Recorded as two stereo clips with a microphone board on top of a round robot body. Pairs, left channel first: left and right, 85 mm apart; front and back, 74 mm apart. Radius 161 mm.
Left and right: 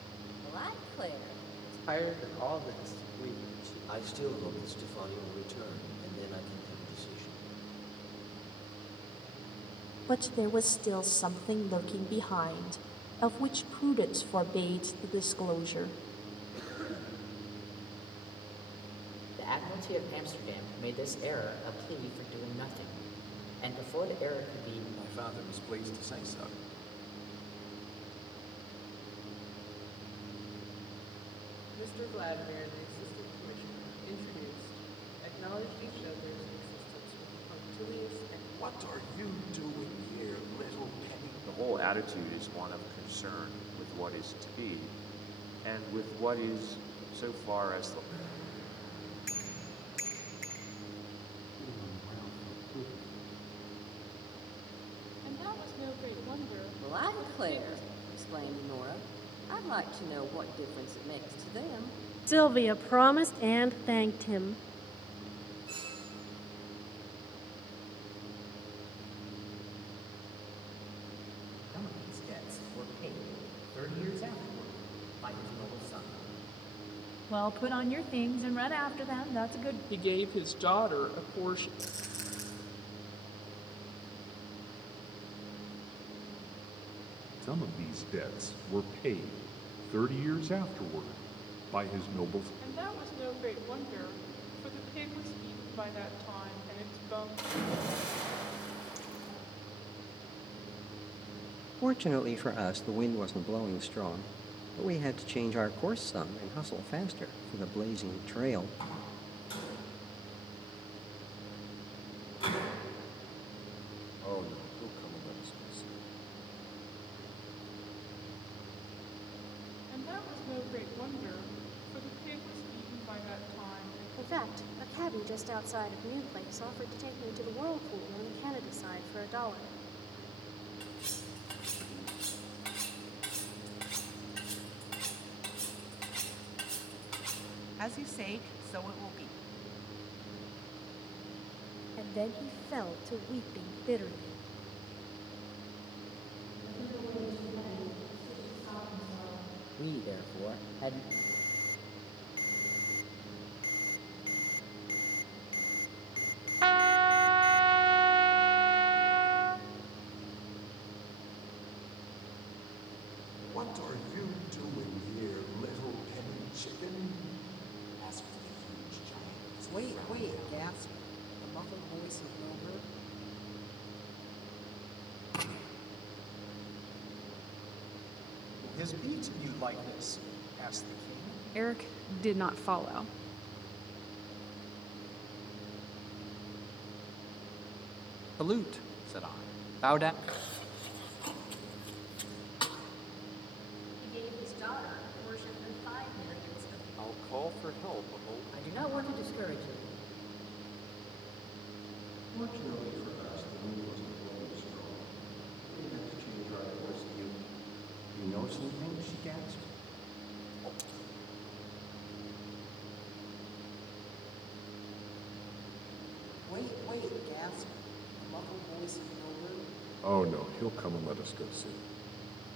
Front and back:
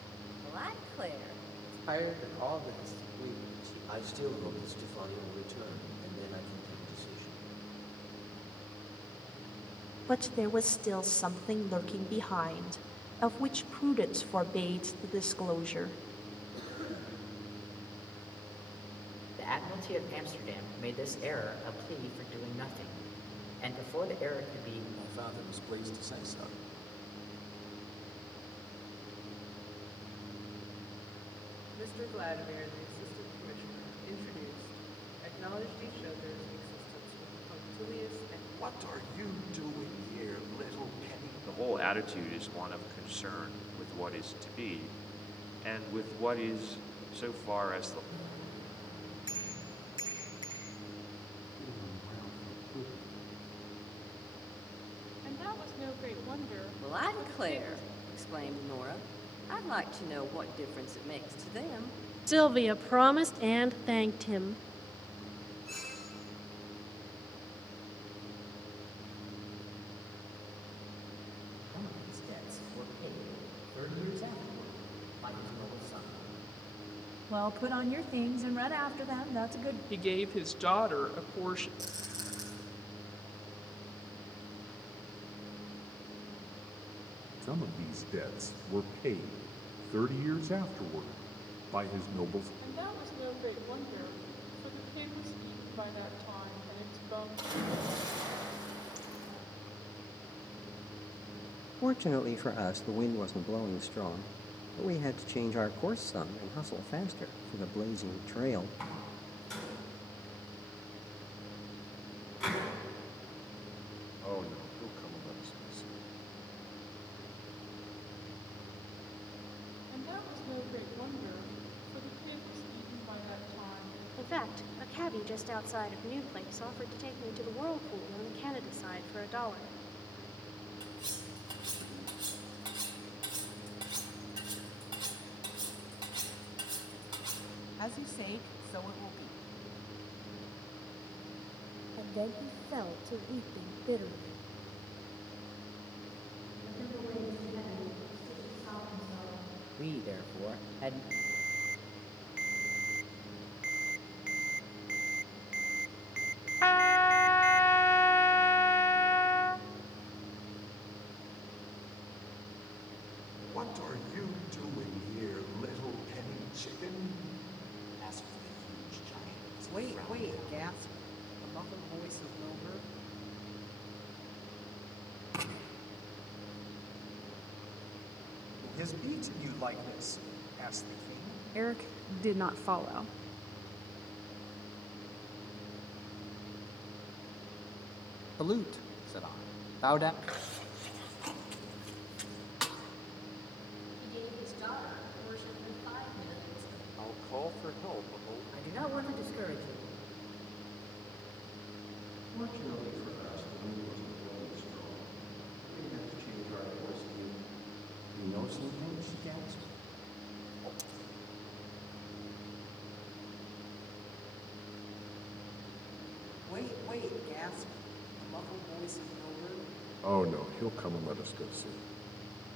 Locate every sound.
0.4 s a woman speaking: 115° left, 1.4 m
1.9 s a man speaking: 140° left, 2.0 m
3.9 s a man speaking: 135° left, 4 m
10.1 s a woman speaking: 75° left, 0.9 m
16.5 s a cough: 175° right, 4.5 m
19.4 s a man speaking: 70° left, 2.5 m
24.9 s a man speaking: 165° left, 3 m
31.8 s a woman speaking: 110° left, 3 m
38.5 s a man speaking: 105° left, 3 m
41.5 s a man speaking: 100° right, 1.5 m
48.1 s a bicycle bell: 175° left, 7.5 m
51.6 s a man speaking: 45° left, 1.9 m
55.2 s a woman speaking: 105° right, 1.7 m
56.8 s a woman speaking: 95° right, 1.6 m
62.3 s a woman speaking: 105° left, 0.5 m
65.7 s a squeak: 85° right, 1.2 m
71.7 s a man speaking: 155° left, 4 m
77.3 s a woman speaking: 155° left, 1.0 m
79.9 s a woman speaking: 80° left, 0.8 m
81.8 s a rattle: 140° left, 9 m
87.4 s a man speaking: 165° right, 1.1 m
92.6 s a woman speaking: 170° left, 3 m
97.4 s a splash: 150° left, 9.5 m
101.8 s a man speaking: 5° left, 0.6 m
108.8 s a door slam: 85° left, 6.5 m
114.2 s a man speaking: 75° left, 1.4 m
119.9 s a woman speaking: 155° left, 3.5 m
124.2 s a woman speaking: 70° right, 1.2 m
130.8 s cutlery clinking: 170° left, 2.5 m
137.8 s a woman speaking: 10° right, 1.0 m
142.0 s a woman speaking: 170° left, 0.8 m
146.6 s a woman speaking: 90° left, 8.5 m
149.8 s a man speaking: 115° left, 1.0 m
151.1 s a ringtone: 100° left, 0.5 m
156.6 s a trumpet: 60° right, 0.5 m
163.4 s a man speaking: 75° left, 3.5 m
169.7 s a woman speaking: 105° left, 1.8 m
175.3 s writing: 130° left, 2.5 m
178.6 s a man speaking: 135° right, 1.9 m
181.6 s a woman speaking: 170° right, 0.7 m
188.4 s a man speaking: 10° left, 0.7 m
190.2 s chewing: 100° left, 3 m
192.6 s a snare drum: 90° left, 1.8 m
194.0 s a woman speaking: 150° left, 6 m
197.0 s a man speaking: 30° left, 1.1 m
198.5 s a man speaking: 120° left, 3 m
202.3 s a man speaking: 115° left, 9.5 m
207.1 s a man speaking: 170° left, 2.5 m
210.5 s a whoosh: 150° left, 3 m
216.5 s a woman speaking: 60° left, 2.5 m
220.0 s a man speaking: 145° right, 1.1 m